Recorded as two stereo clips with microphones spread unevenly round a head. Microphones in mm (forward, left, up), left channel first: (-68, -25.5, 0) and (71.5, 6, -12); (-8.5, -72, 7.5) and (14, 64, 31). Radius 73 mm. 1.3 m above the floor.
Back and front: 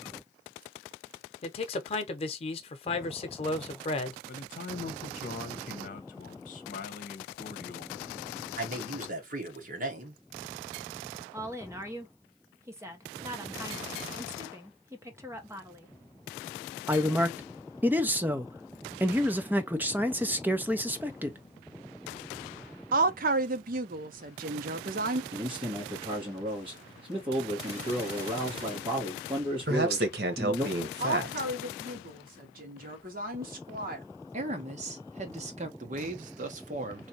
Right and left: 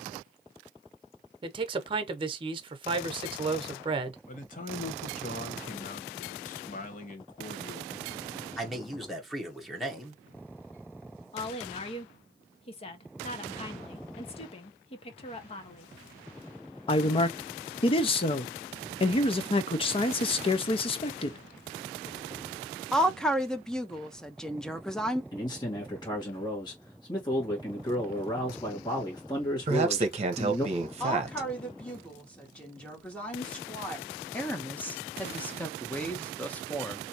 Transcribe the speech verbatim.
It takes a pint of this yeast for five or six loaves of bread. By the time Uncle John came out to him, smiling and cordial, I may use that freedom with your name. All in, are you? He said, not unkindly, and stooping, he picked her up bodily. I remarked, it is so, and here is a fact which science has scarcely suspected. I'll carry the bugle, said Jinjo, because I'm... An instant after Tarzan arose, Smith Oldwick and the girl were aroused by a volley of thunderous... Perhaps they can't help no being fat. I'll carry the bugle, said Jinjo, because I'm squire. Aramis had discovered the waves thus formed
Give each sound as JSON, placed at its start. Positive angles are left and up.
{"t": 1.4, "sound": "a man speaking", "azimuth_deg": 140, "distance_m": 0.7}
{"t": 4.3, "sound": "a man speaking", "azimuth_deg": -135, "distance_m": 1.0}
{"t": 8.6, "sound": "a man speaking", "azimuth_deg": -15, "distance_m": 1.3}
{"t": 11.3, "sound": "a woman speaking", "azimuth_deg": -55, "distance_m": 0.9}
{"t": 16.9, "sound": "a man speaking", "azimuth_deg": -60, "distance_m": 0.6}
{"t": 22.9, "sound": "a woman speaking", "azimuth_deg": -15, "distance_m": 0.6}
{"t": 25.3, "sound": "a man speaking", "azimuth_deg": -40, "distance_m": 1.6}
{"t": 29.7, "sound": "a man speaking", "azimuth_deg": 30, "distance_m": 0.9}
{"t": 31.0, "sound": "a woman speaking", "azimuth_deg": -15, "distance_m": 1.6}
{"t": 34.3, "sound": "a woman speaking", "azimuth_deg": -25, "distance_m": 1.0}
{"t": 35.8, "sound": "a man speaking", "azimuth_deg": -20, "distance_m": 0.9}